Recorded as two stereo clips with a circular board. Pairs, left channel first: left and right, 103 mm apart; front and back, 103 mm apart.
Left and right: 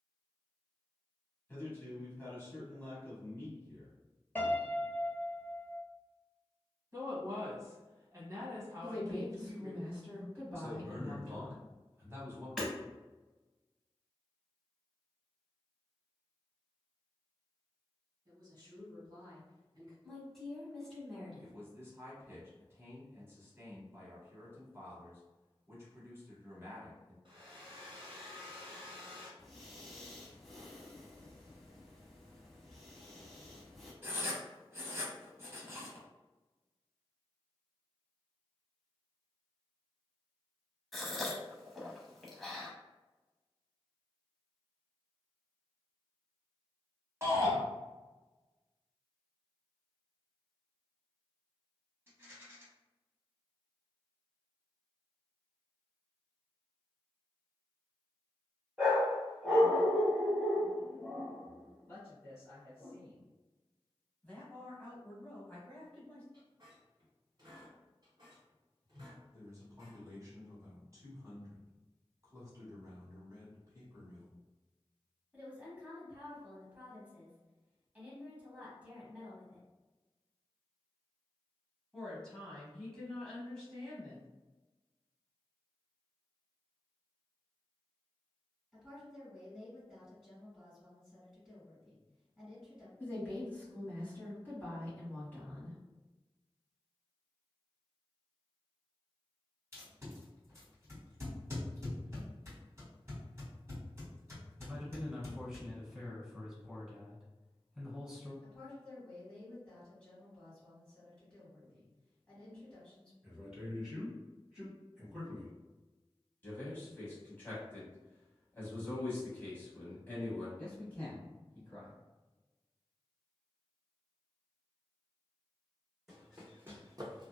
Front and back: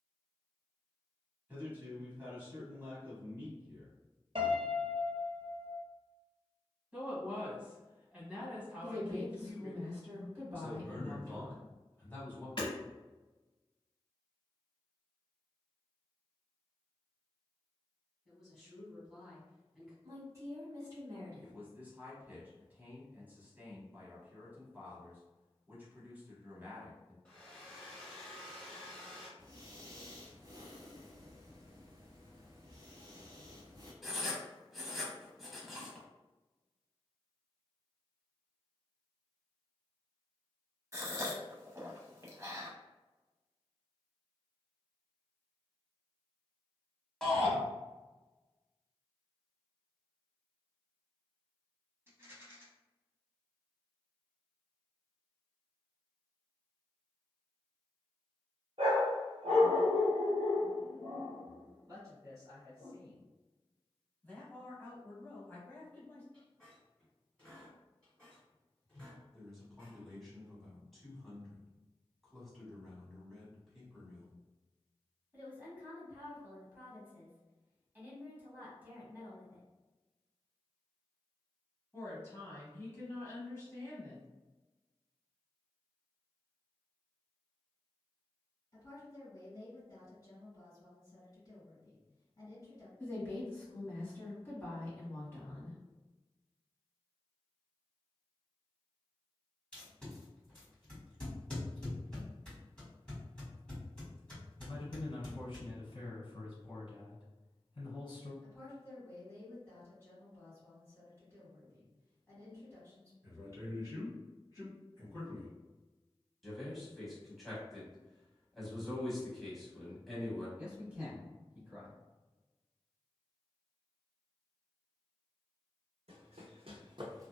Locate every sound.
1.5 s a man speaking: 130° left, 1.1 m
4.3 s a piano: 160° left, 0.8 m
6.9 s a woman speaking: 115° right, 1.2 m
8.8 s a woman speaking: 145° left, 1.4 m
10.6 s a man speaking: 55° right, 1.2 m
12.6 s hammering: straight ahead, 1.5 m
18.2 s a woman speaking: 90° right, 1.5 m
20.0 s a woman speaking: 175° left, 1.1 m
21.4 s a man speaking: 125° right, 1.1 m
27.2 s a hair dryer: 80° right, 1.3 m
29.4 s breathing: 175° left, 0.7 m
34.0 s writing: 95° right, 0.6 m
40.9 s a gasp: 175° left, 0.6 m
47.2 s a shout: 80° right, 1.0 m
52.1 s a rattle: 135° right, 0.8 m
58.8 s a dog barking: 175° right, 1.1 m
61.9 s a woman speaking: 145° left, 1.2 m
64.2 s a man speaking: 40° left, 1.0 m
66.3 s a squeak: 75° right, 1.4 m
69.3 s a man speaking: 90° right, 1.3 m
75.3 s a woman speaking: 140° right, 1.2 m
81.9 s a woman speaking: 15° left, 1.1 m
88.7 s a woman speaking: straight ahead, 1.8 m
93.0 s a woman speaking: 40° left, 1.5 m
99.7 s tape being pulled: 70° right, 1.6 m
104.6 s a man speaking: 5° right, 1.6 m
108.4 s a woman speaking: 20° left, 1.4 m
113.2 s a man speaking: 10° right, 1.7 m
116.4 s a man speaking: 90° left, 1.0 m
120.6 s a man speaking: 135° left, 1.0 m
126.1 s running footsteps: straight behind, 1.0 m; by 127.3 s 120° right, 0.6 m